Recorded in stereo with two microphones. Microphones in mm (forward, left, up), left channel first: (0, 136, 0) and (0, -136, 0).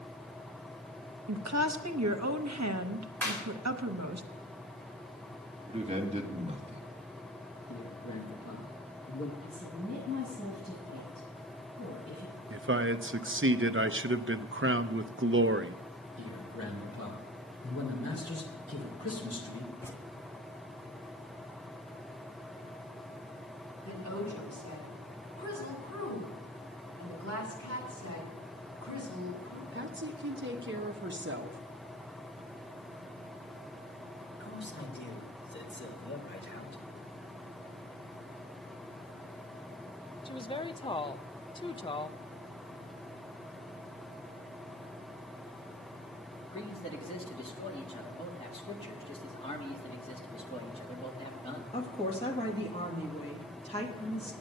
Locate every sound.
1.3 s a woman speaking: 70° right (ahead or behind), 1.0 m
3.2 s a clap: 5° left (ahead or behind), 2.5 m
5.7 s a man speaking: 20° right (ahead or behind), 1.7 m
7.7 s a man speaking: 60° left (ahead or behind), 1.3 m
9.4 s a woman speaking: 60° left (ahead or behind), 7 m
12.5 s a man speaking: 45° right (ahead or behind), 0.5 m
16.2 s a man speaking: 60° left (ahead or behind), 3 m
19.8 s a thud: 10° left (ahead or behind), 1.2 m
23.9 s a woman speaking: 80° left, 4 m
29.7 s a woman speaking: 40° right (ahead or behind), 0.8 m
34.4 s a man speaking: 40° left (ahead or behind), 1.7 m
40.2 s a woman speaking: 20° left (ahead or behind), 0.5 m
46.5 s a man speaking: 20° left (ahead or behind), 1.6 m
51.7 s a woman speaking: 20° left (ahead or behind), 1.6 m